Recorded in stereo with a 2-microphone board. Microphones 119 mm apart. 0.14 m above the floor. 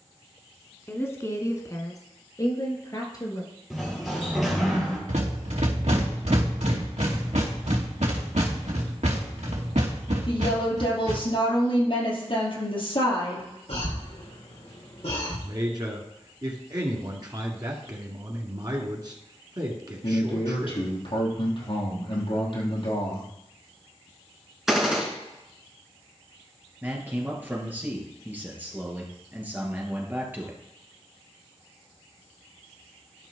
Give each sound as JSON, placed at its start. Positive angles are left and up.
{"t": 0.9, "sound": "a woman speaking", "side_deg": 20, "distance_m": 1.1}
{"t": 3.7, "sound": "a sliding door", "side_deg": 0, "distance_m": 2.5}
{"t": 5.1, "sound": "a rattle", "side_deg": -80, "distance_m": 2.5}
{"t": 10.3, "sound": "a woman speaking", "side_deg": 50, "distance_m": 3.0}
{"t": 13.7, "sound": "a cough", "side_deg": 65, "distance_m": 4.5}
{"t": 15.4, "sound": "a man speaking", "side_deg": -40, "distance_m": 1.7}
{"t": 20.0, "sound": "a man speaking", "side_deg": 50, "distance_m": 3.5}
{"t": 24.7, "sound": "a gunshot", "side_deg": -5, "distance_m": 1.9}
{"t": 26.8, "sound": "a man speaking", "side_deg": -15, "distance_m": 2.5}